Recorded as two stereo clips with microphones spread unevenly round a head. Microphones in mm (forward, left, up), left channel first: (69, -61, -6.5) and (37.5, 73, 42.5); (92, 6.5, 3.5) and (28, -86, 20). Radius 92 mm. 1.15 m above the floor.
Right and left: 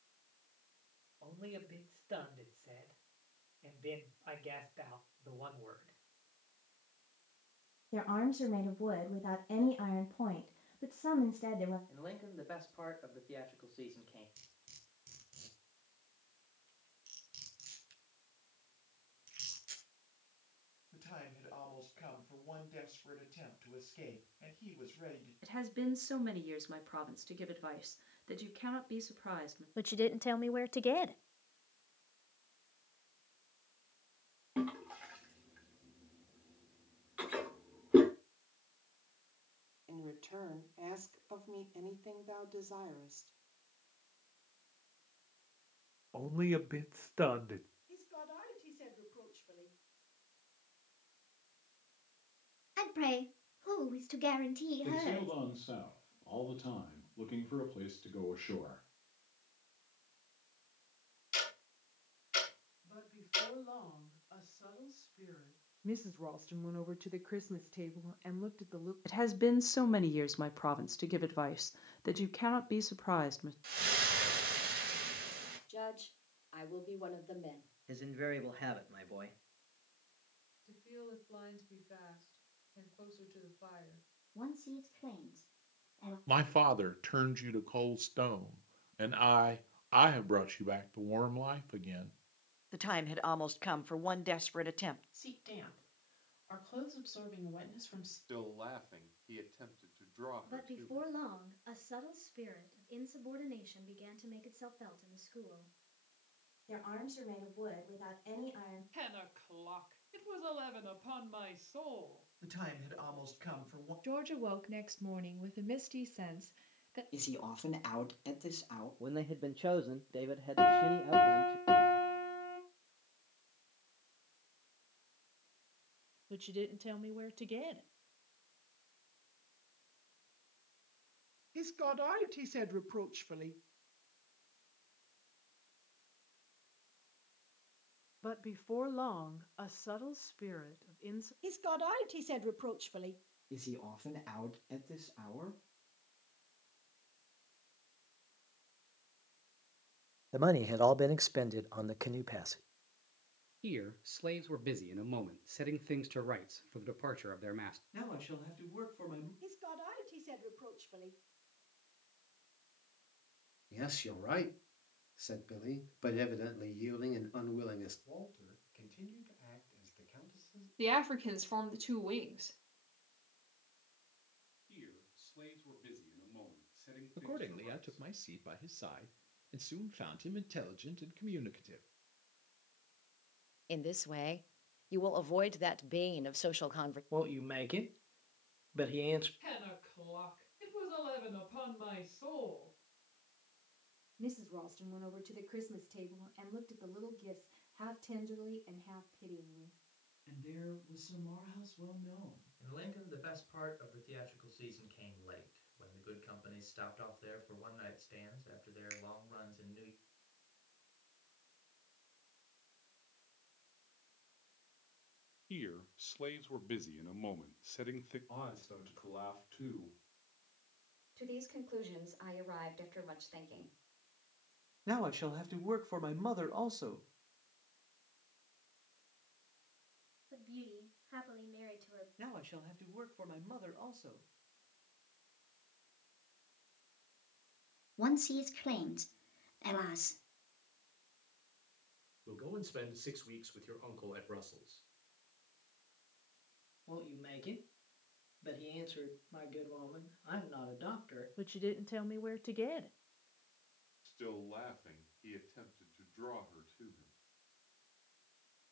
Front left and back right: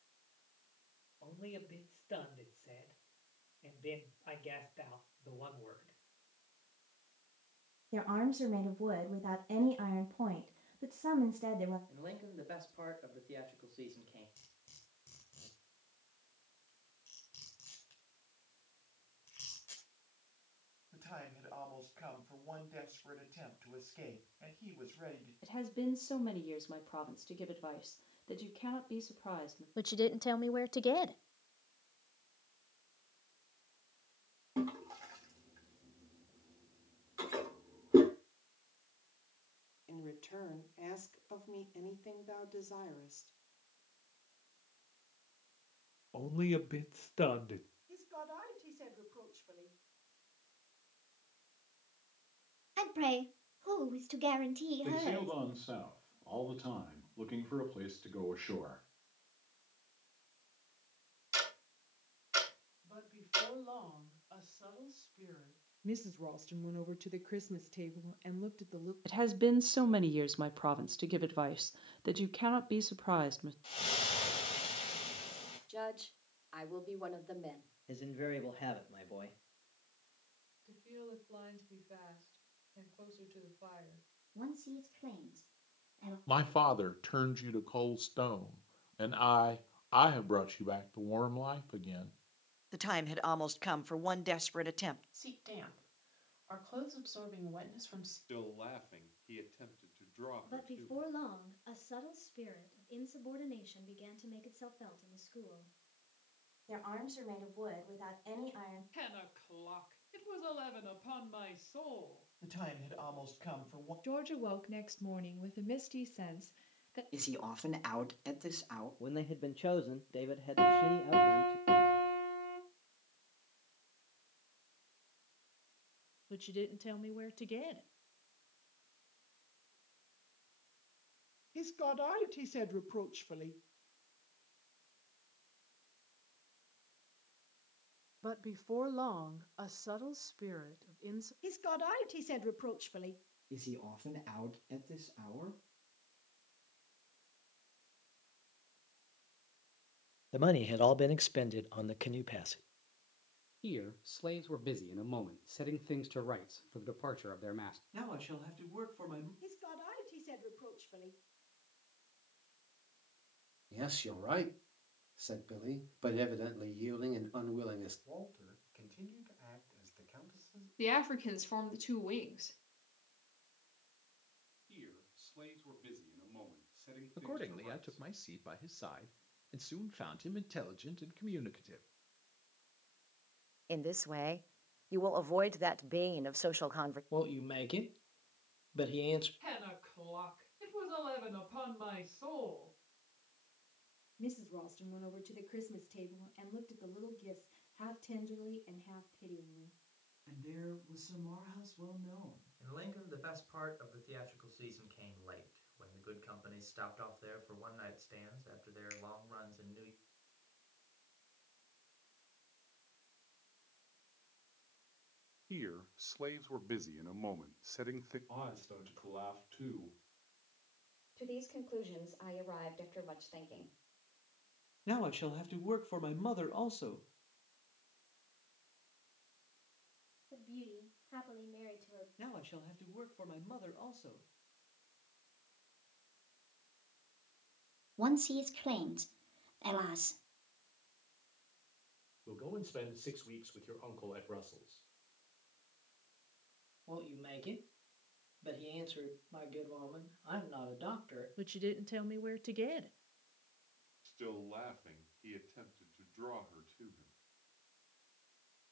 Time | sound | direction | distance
1.2 | a man speaking | 75° left | 3.5 m
7.9 | a woman speaking | 120° right | 1.4 m
11.9 | a man speaking | 160° right | 2.5 m
14.4 | cutlery clinking | 135° left | 2.5 m
20.9 | a man speaking | 55° right | 5.5 m
25.4 | a woman speaking | 120° left | 1.7 m
29.8 | a woman speaking | 5° right | 0.6 m
34.6 | a toilet flushing | 175° left | 1.2 m
39.9 | a woman speaking | 55° left | 3 m
46.1 | a man speaking | 30° left | 0.9 m
47.9 | a woman speaking | 65° right | 5.5 m
52.8 | a woman speaking | 95° right | 2 m
54.8 | a man speaking | 50° right | 3.5 m
61.3 | ticking | 65° right | 6 m
62.8 | a woman speaking | 80° right | 7.5 m
65.8 | a woman speaking | 170° right | 1.0 m
69.0 | a woman speaking | 90° right | 0.7 m
73.6 | a splash | 120° left | 2.5 m
75.7 | a woman speaking | 40° right | 3.5 m
77.9 | a man speaking | 100° left | 1.7 m
80.7 | a woman speaking | 110° right | 5 m
84.3 | a woman speaking | 145° right | 1.6 m
86.3 | a man speaking | 75° left | 0.9 m
92.7 | a man speaking | 25° right | 0.9 m
95.1 | a woman speaking | 70° right | 6.5 m
98.3 | a man speaking | 45° left | 2 m
100.5 | a woman speaking | 75° left | 2 m
106.7 | a woman speaking | 85° right | 6.5 m
108.9 | a woman speaking | 65° left | 2.5 m
112.4 | a man speaking | 125° left | 4.5 m
114.0 | a woman speaking | 75° left | 1.4 m
117.1 | a man speaking | 40° right | 3 m
119.0 | a man speaking | 40° left | 0.7 m
120.6 | a piano | 150° right | 1.6 m
126.3 | a woman speaking | 55° left | 1.2 m
131.6 | a woman speaking | 85° left | 1.1 m
138.2 | a woman speaking | 75° right | 0.7 m
141.4 | a woman speaking | 55° left | 0.9 m
143.5 | a man speaking | 165° right | 1.6 m
150.3 | a man speaking | 35° left | 0.6 m
153.6 | a man speaking | 85° left | 0.8 m
157.9 | a man speaking | 90° right | 7.5 m
159.4 | a woman speaking | 70° left | 3 m
163.7 | a man speaking | 85° right | 2.5 m
168.1 | a man speaking | 60° right | 5.5 m
170.8 | a woman speaking | 55° left | 2 m
174.7 | a man speaking | 90° right | 8 m
177.2 | a man speaking | 135° left | 0.8 m
183.7 | a woman speaking | 50° right | 0.5 m
187.1 | a man speaking | 20° left | 1.7 m
189.4 | a woman speaking | 80° right | 8.5 m
194.2 | a woman speaking | 55° left | 3 m
200.3 | a woman speaking | 65° right | 8 m
202.6 | a man speaking | 60° right | 7.5 m
208.9 | a finger snap | 105° left | 2 m
215.5 | a man speaking | 60° right | 1.0 m
218.3 | a man speaking | 105° right | 4.5 m
221.2 | a woman speaking | 130° left | 4.5 m
224.9 | a man speaking | 35° left | 2 m
230.3 | a woman speaking | 130° left | 2.5 m
232.2 | a man speaking | 75° left | 2.5 m
238.0 | a woman speaking | 85° right | 1.9 m
242.3 | a man speaking | 140° left | 3 m
246.9 | a man speaking | 90° right | 5.5 m
251.4 | a woman speaking | 150° right | 0.7 m
254.1 | a man speaking | 115° right | 3.5 m